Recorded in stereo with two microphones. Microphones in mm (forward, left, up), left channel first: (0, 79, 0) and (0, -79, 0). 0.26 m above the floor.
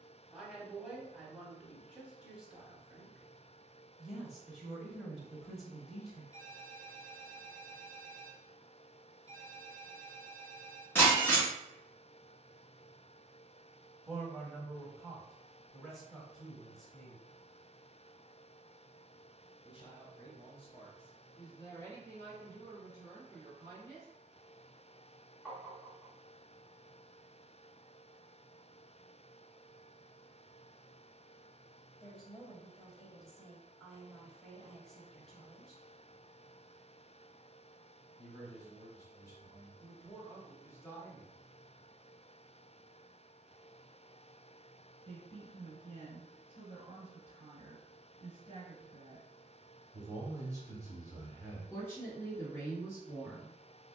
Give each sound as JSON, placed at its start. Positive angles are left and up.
{"t": 0.3, "sound": "a woman speaking", "side_deg": -5, "distance_m": 1.3}
{"t": 4.0, "sound": "a woman speaking", "side_deg": 0, "distance_m": 1.0}
{"t": 6.3, "sound": "a ringtone", "side_deg": 20, "distance_m": 1.5}
{"t": 10.9, "sound": "breaking glass", "side_deg": 15, "distance_m": 1.4}
{"t": 14.1, "sound": "a man speaking", "side_deg": 0, "distance_m": 1.1}
{"t": 19.6, "sound": "a man speaking", "side_deg": 35, "distance_m": 1.2}
{"t": 21.4, "sound": "a woman speaking", "side_deg": 20, "distance_m": 2.0}
{"t": 25.4, "sound": "tapping", "side_deg": 5, "distance_m": 1.5}
{"t": 32.0, "sound": "a woman speaking", "side_deg": 0, "distance_m": 1.0}
{"t": 38.2, "sound": "a man speaking", "side_deg": -25, "distance_m": 1.1}
{"t": 39.8, "sound": "a man speaking", "side_deg": 15, "distance_m": 1.0}
{"t": 45.0, "sound": "a woman speaking", "side_deg": -35, "distance_m": 1.7}
{"t": 49.9, "sound": "a man speaking", "side_deg": -20, "distance_m": 1.3}
{"t": 51.7, "sound": "a woman speaking", "side_deg": 15, "distance_m": 1.7}